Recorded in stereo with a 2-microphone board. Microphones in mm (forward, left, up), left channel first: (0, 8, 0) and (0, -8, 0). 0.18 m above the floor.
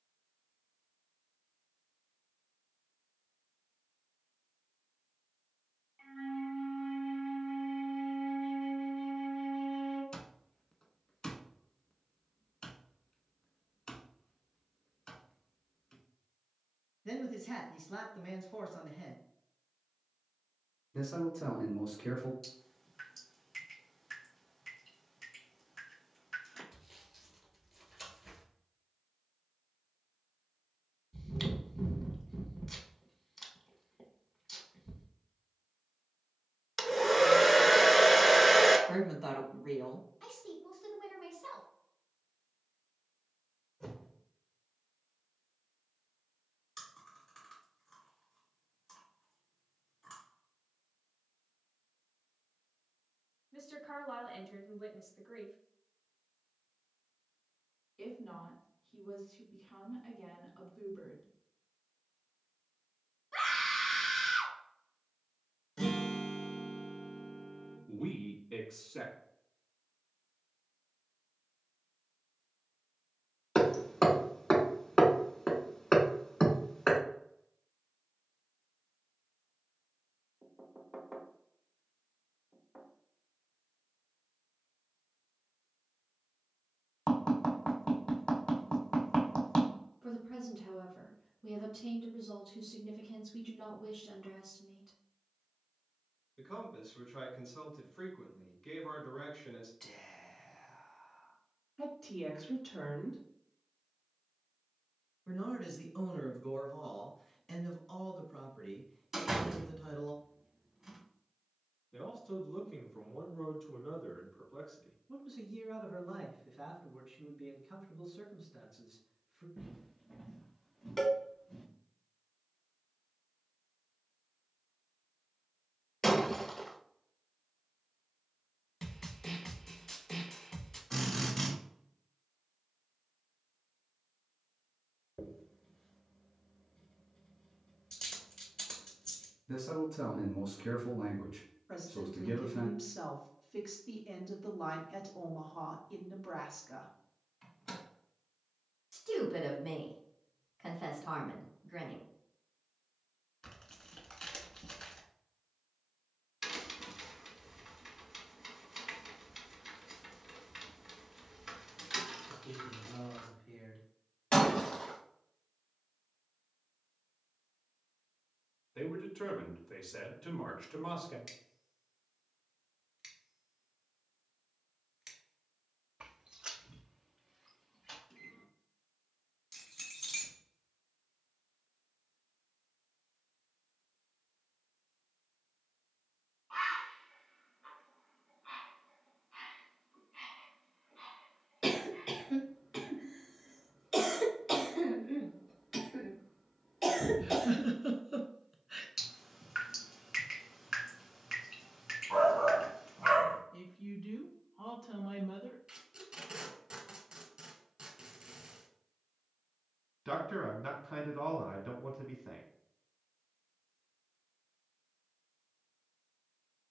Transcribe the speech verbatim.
The subtle and most careful Bergman thought it real. I sleep most of the winter myself. Mister Carlyle entered and witnessed the grief. If not, he was to become again a bluebird. We accept. For the present, however, we have obtained a result whose significance we do not wish to underestimate. The compass, which I consulted frequently, gave our direction as Had T X returned? Bernard is the owner of Gore Hall and of all the property, and of the title. They all stood looking from one road to another in perplexity. What was a year out of her life if afterward she would be in comfortable circumstances? For... The subtle and most careful language. President so Lincoln fan- himself fixed the end of the line at Omaha in Nebraska. Stupid of me, confessed Harmon, grinning. The gaping jaws appeared. They were determined, they said, to march to Moscow. If you do, I'll tell my mother. Doctor, I'm not kind at all, and I don't want to be thanked.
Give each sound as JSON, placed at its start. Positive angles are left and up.
{"t": 6.0, "sound": "a flute", "side_deg": -5, "distance_m": 1.4}
{"t": 10.1, "sound": "an alarm clock", "side_deg": 55, "distance_m": 0.6}
{"t": 17.1, "sound": "a man speaking", "side_deg": 25, "distance_m": 1.2}
{"t": 20.9, "sound": "a man speaking", "side_deg": 30, "distance_m": 1.3}
{"t": 22.4, "sound": "dripping", "side_deg": 15, "distance_m": 1.9}
{"t": 26.7, "sound": "sawing", "side_deg": -5, "distance_m": 1.6}
{"t": 31.1, "sound": "chewing", "side_deg": 20, "distance_m": 0.9}
{"t": 36.8, "sound": "a hair dryer", "side_deg": 0, "distance_m": 0.6}
{"t": 38.9, "sound": "a woman speaking", "side_deg": 0, "distance_m": 1.1}
{"t": 40.2, "sound": "a woman speaking", "side_deg": 25, "distance_m": 1.6}
{"t": 43.8, "sound": "a whoosh", "side_deg": 35, "distance_m": 1.6}
{"t": 46.8, "sound": "chewing", "side_deg": 20, "distance_m": 1.8}
{"t": 53.5, "sound": "a woman speaking", "side_deg": 0, "distance_m": 1.1}
{"t": 58.0, "sound": "a woman speaking", "side_deg": 30, "distance_m": 1.4}
{"t": 63.3, "sound": "a scream", "side_deg": 30, "distance_m": 1.3}
{"t": 65.8, "sound": "a guitar", "side_deg": 50, "distance_m": 1.4}
{"t": 67.9, "sound": "a man speaking", "side_deg": 25, "distance_m": 1.2}
{"t": 73.5, "sound": "hammering", "side_deg": 45, "distance_m": 0.8}
{"t": 80.4, "sound": "knocking", "side_deg": -25, "distance_m": 0.9}
{"t": 87.1, "sound": "tapping", "side_deg": 70, "distance_m": 1.1}
{"t": 90.0, "sound": "a woman speaking", "side_deg": -10, "distance_m": 1.6}
{"t": 96.4, "sound": "a man speaking", "side_deg": 30, "distance_m": 1.6}
{"t": 99.8, "sound": "whispering", "side_deg": 25, "distance_m": 1.2}
{"t": 101.8, "sound": "a woman speaking", "side_deg": 10, "distance_m": 2.0}
{"t": 105.3, "sound": "a man speaking", "side_deg": 25, "distance_m": 1.2}
{"t": 109.1, "sound": "a door slam", "side_deg": -15, "distance_m": 1.1}
{"t": 111.9, "sound": "a man speaking", "side_deg": 15, "distance_m": 1.5}
{"t": 115.1, "sound": "a man speaking", "side_deg": -15, "distance_m": 2.0}
{"t": 119.6, "sound": "footsteps", "side_deg": -5, "distance_m": 0.8}
{"t": 121.0, "sound": "a cowbell", "side_deg": 15, "distance_m": 1.1}
{"t": 126.0, "sound": "breaking glass", "side_deg": 25, "distance_m": 0.7}
{"t": 128.8, "sound": "a snare drum", "side_deg": 25, "distance_m": 0.7}
{"t": 130.9, "sound": "a drill", "side_deg": 25, "distance_m": 1.5}
{"t": 135.2, "sound": "a dropped coin", "side_deg": 50, "distance_m": 1.2}
{"t": 139.5, "sound": "a man speaking", "side_deg": -25, "distance_m": 1.3}
{"t": 141.7, "sound": "a woman speaking", "side_deg": 10, "distance_m": 1.9}
{"t": 147.4, "sound": "a microwave", "side_deg": 20, "distance_m": 1.4}
{"t": 148.9, "sound": "a woman speaking", "side_deg": 0, "distance_m": 1.4}
{"t": 153.4, "sound": "tearing paper", "side_deg": 50, "distance_m": 0.8}
{"t": 156.4, "sound": "a crack", "side_deg": -15, "distance_m": 0.9}
{"t": 162.3, "sound": "a man speaking", "side_deg": -15, "distance_m": 1.1}
{"t": 164.3, "sound": "breaking glass", "side_deg": 50, "distance_m": 1.5}
{"t": 168.8, "sound": "a man speaking", "side_deg": 30, "distance_m": 1.7}
{"t": 171.3, "sound": "scissors", "side_deg": -25, "distance_m": 1.2}
{"t": 176.0, "sound": "footsteps", "side_deg": -75, "distance_m": 0.7}
{"t": 178.1, "sound": "a microwave", "side_deg": 25, "distance_m": 1.0}
{"t": 179.5, "sound": "keys jangling", "side_deg": 25, "distance_m": 1.2}
{"t": 186.5, "sound": "a bird", "side_deg": 30, "distance_m": 1.2}
{"t": 191.6, "sound": "a cough", "side_deg": 5, "distance_m": 2.0}
{"t": 197.2, "sound": "a giggle", "side_deg": -10, "distance_m": 0.6}
{"t": 199.0, "sound": "dripping", "side_deg": -25, "distance_m": 1.6}
{"t": 202.1, "sound": "a shout", "side_deg": -20, "distance_m": 1.7}
{"t": 203.5, "sound": "a woman speaking", "side_deg": 20, "distance_m": 1.1}
{"t": 205.7, "sound": "tape being pulled", "side_deg": -55, "distance_m": 0.9}
{"t": 210.1, "sound": "a man speaking", "side_deg": -20, "distance_m": 1.2}